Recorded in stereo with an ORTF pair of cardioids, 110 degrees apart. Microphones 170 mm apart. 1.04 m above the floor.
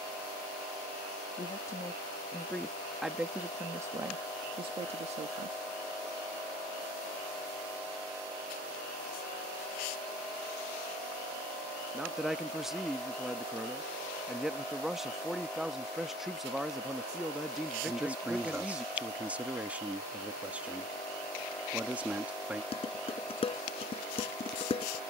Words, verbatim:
We have to make in brief. I beg you to come this way. This way to the sofa. Not that I can perceive, replied the colonel. And yet with the rush of forty thousand fresh troops of ours upon the field, I deemed victory quick and easy. To a consideration of the question. What is meant by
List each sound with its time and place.
1.4 s a woman speaking: 20° left; by 5.6 s 45° right
11.9 s a man speaking: straight ahead
17.9 s a man speaking: 10° right
22.7 s dishes clattering: 35° left